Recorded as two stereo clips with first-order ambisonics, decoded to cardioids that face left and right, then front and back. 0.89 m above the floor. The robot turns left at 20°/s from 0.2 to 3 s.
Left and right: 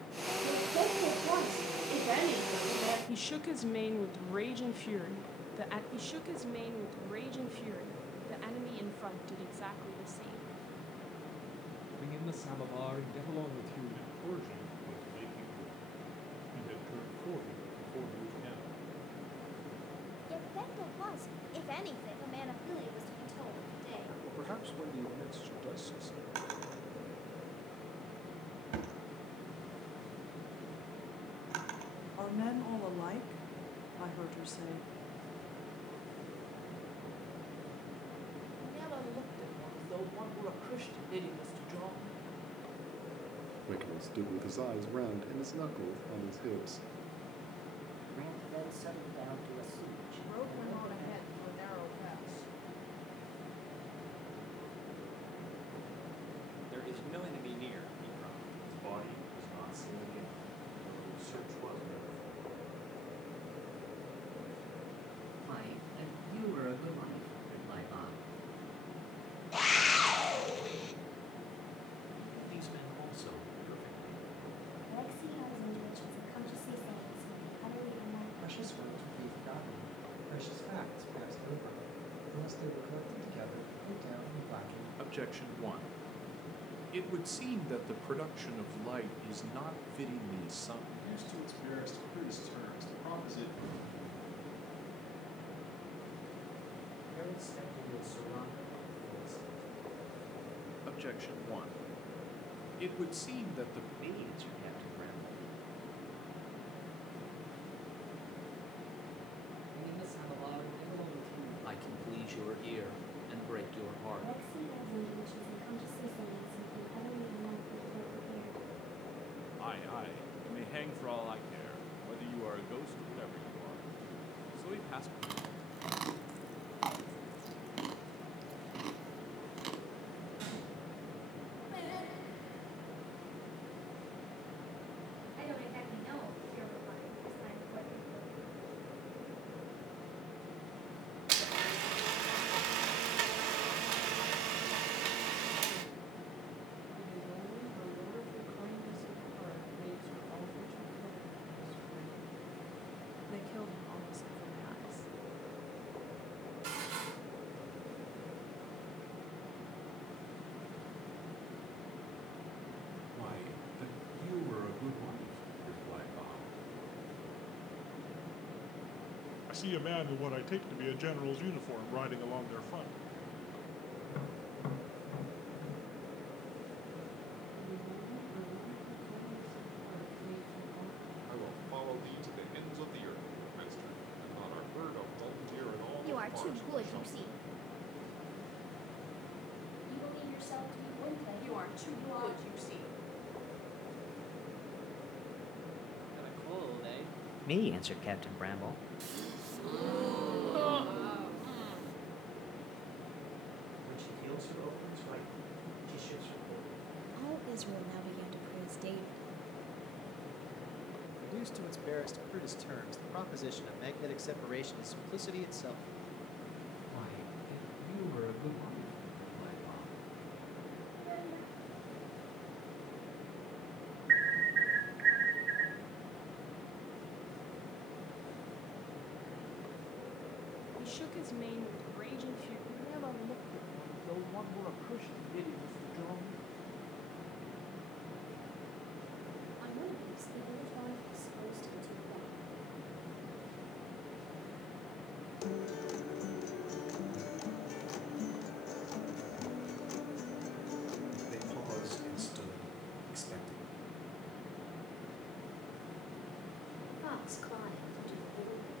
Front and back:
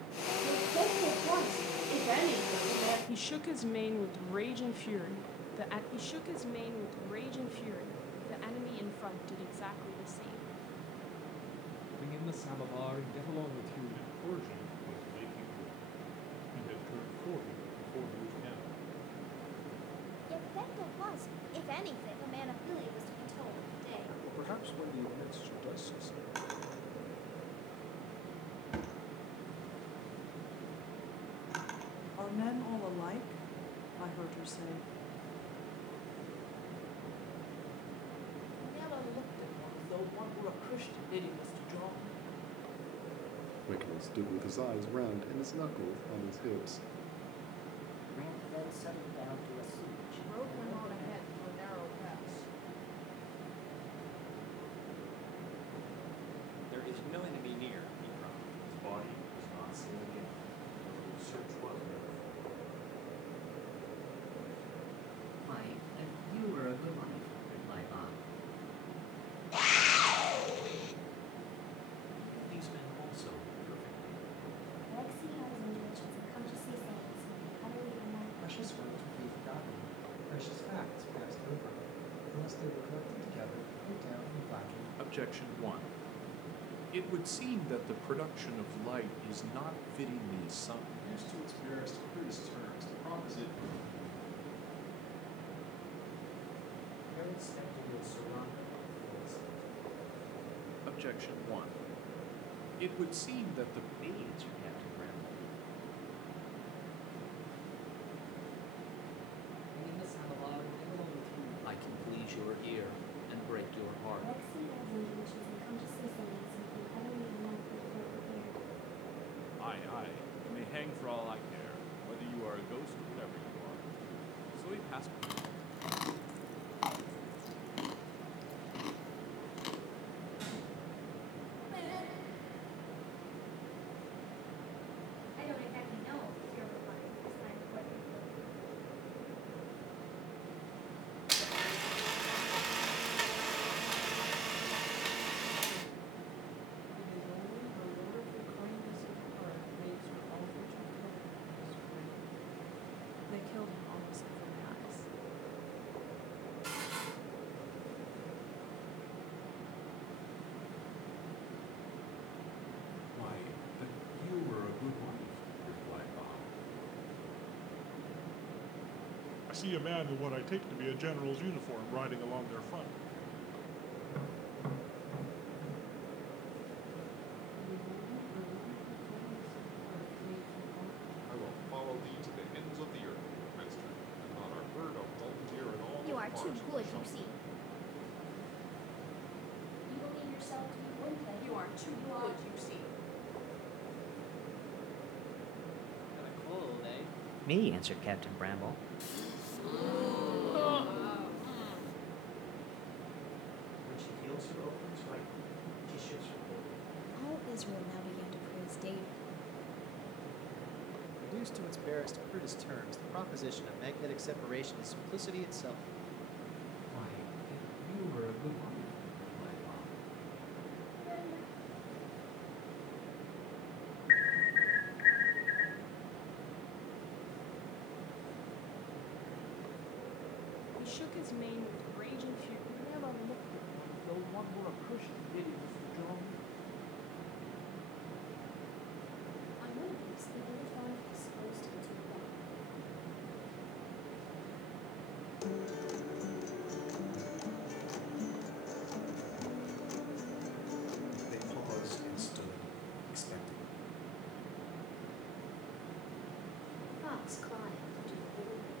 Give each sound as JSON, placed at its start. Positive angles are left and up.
{"t": 0.4, "sound": "a woman speaking", "azimuth_deg": -110, "distance_m": 2.5}
{"t": 3.1, "sound": "a woman speaking", "azimuth_deg": 35, "distance_m": 0.8}
{"t": 5.9, "sound": "a woman speaking", "azimuth_deg": -40, "distance_m": 0.8}
{"t": 12.0, "sound": "a man speaking", "azimuth_deg": 40, "distance_m": 1.0}
{"t": 13.9, "sound": "a man speaking", "azimuth_deg": -160, "distance_m": 0.9}
{"t": 20.3, "sound": "a woman speaking", "azimuth_deg": 155, "distance_m": 0.7}
{"t": 22.6, "sound": "a woman speaking", "azimuth_deg": 155, "distance_m": 3.5}
{"t": 24.2, "sound": "a man speaking", "azimuth_deg": -10, "distance_m": 1.1}
{"t": 26.4, "sound": "a drawer", "azimuth_deg": -110, "distance_m": 2.5}
{"t": 32.2, "sound": "a woman speaking", "azimuth_deg": 50, "distance_m": 1.8}
{"t": 38.6, "sound": "a woman speaking", "azimuth_deg": -20, "distance_m": 3.0}
{"t": 43.7, "sound": "a man speaking", "azimuth_deg": -145, "distance_m": 1.4}
{"t": 48.1, "sound": "a man speaking", "azimuth_deg": -55, "distance_m": 2.5}
{"t": 50.2, "sound": "a woman speaking", "azimuth_deg": 95, "distance_m": 1.3}
{"t": 56.7, "sound": "a man speaking", "azimuth_deg": -165, "distance_m": 1.7}
{"t": 58.6, "sound": "a man speaking", "azimuth_deg": -140, "distance_m": 7.5}
{"t": 65.4, "sound": "a man speaking", "azimuth_deg": -145, "distance_m": 9.5}
{"t": 69.5, "sound": "a scream", "azimuth_deg": 25, "distance_m": 1.1}
{"t": 72.2, "sound": "a man speaking", "azimuth_deg": 70, "distance_m": 2.5}
{"t": 74.9, "sound": "a woman speaking", "azimuth_deg": 75, "distance_m": 5.0}
{"t": 78.4, "sound": "a man speaking", "azimuth_deg": -130, "distance_m": 5.0}
{"t": 85.0, "sound": "a man speaking", "azimuth_deg": -155, "distance_m": 1.2}
{"t": 90.9, "sound": "a man speaking", "azimuth_deg": 85, "distance_m": 5.5}
{"t": 93.6, "sound": "an explosion", "azimuth_deg": -140, "distance_m": 2.5}
{"t": 97.1, "sound": "a man speaking", "azimuth_deg": 25, "distance_m": 4.5}
{"t": 100.9, "sound": "a man speaking", "azimuth_deg": 165, "distance_m": 1.4}
{"t": 104.0, "sound": "a man speaking", "azimuth_deg": -115, "distance_m": 2.5}
{"t": 109.7, "sound": "a man speaking", "azimuth_deg": -140, "distance_m": 7.0}
{"t": 111.6, "sound": "a man speaking", "azimuth_deg": 10, "distance_m": 2.0}
{"t": 114.2, "sound": "a woman speaking", "azimuth_deg": -150, "distance_m": 6.0}
{"t": 119.6, "sound": "a man speaking", "azimuth_deg": 65, "distance_m": 0.7}
{"t": 125.2, "sound": "chewing", "azimuth_deg": -40, "distance_m": 1.0}
{"t": 130.4, "sound": "a gunshot", "azimuth_deg": -120, "distance_m": 8.5}
{"t": 131.7, "sound": "singing", "azimuth_deg": 135, "distance_m": 3.5}
{"t": 135.4, "sound": "a woman speaking", "azimuth_deg": -145, "distance_m": 5.5}
{"t": 141.3, "sound": "a blender", "azimuth_deg": -110, "distance_m": 1.6}
{"t": 147.0, "sound": "a woman speaking", "azimuth_deg": -175, "distance_m": 3.5}
{"t": 153.3, "sound": "a woman speaking", "azimuth_deg": 175, "distance_m": 1.3}
{"t": 156.6, "sound": "dishes clattering", "azimuth_deg": -110, "distance_m": 8.0}
{"t": 163.2, "sound": "a man speaking", "azimuth_deg": -35, "distance_m": 2.5}
{"t": 169.5, "sound": "a man speaking", "azimuth_deg": 120, "distance_m": 0.9}
{"t": 174.1, "sound": "tapping", "azimuth_deg": 115, "distance_m": 3.5}
{"t": 177.5, "sound": "a woman speaking", "azimuth_deg": -125, "distance_m": 7.0}
{"t": 181.3, "sound": "a man speaking", "azimuth_deg": -110, "distance_m": 2.5}
{"t": 186.0, "sound": "a woman speaking", "azimuth_deg": -100, "distance_m": 0.7}
{"t": 189.9, "sound": "a woman speaking", "azimuth_deg": 80, "distance_m": 5.0}
{"t": 191.4, "sound": "a woman speaking", "azimuth_deg": 35, "distance_m": 2.5}
{"t": 196.1, "sound": "a man speaking", "azimuth_deg": -45, "distance_m": 1.6}
{"t": 197.5, "sound": "a man speaking", "azimuth_deg": 150, "distance_m": 0.8}
{"t": 199.0, "sound": "a gasp", "azimuth_deg": -35, "distance_m": 0.7}
{"t": 203.9, "sound": "a man speaking", "azimuth_deg": -95, "distance_m": 4.0}
{"t": 207.2, "sound": "a woman speaking", "azimuth_deg": -60, "distance_m": 1.3}
{"t": 211.2, "sound": "a man speaking", "azimuth_deg": 130, "distance_m": 0.8}
{"t": 216.9, "sound": "a man speaking", "azimuth_deg": 95, "distance_m": 4.0}
{"t": 220.9, "sound": "a child speaking", "azimuth_deg": -80, "distance_m": 2.5}
{"t": 224.1, "sound": "an alarm", "azimuth_deg": -25, "distance_m": 2.5}
{"t": 230.8, "sound": "a woman speaking", "azimuth_deg": 30, "distance_m": 1.4}
{"t": 232.7, "sound": "a woman speaking", "azimuth_deg": 30, "distance_m": 1.0}
{"t": 239.6, "sound": "a woman speaking", "azimuth_deg": -55, "distance_m": 2.5}
{"t": 245.4, "sound": "a guitar", "azimuth_deg": 50, "distance_m": 0.7}
{"t": 251.3, "sound": "a man speaking", "azimuth_deg": -10, "distance_m": 3.0}
{"t": 256.9, "sound": "a woman speaking", "azimuth_deg": 75, "distance_m": 3.5}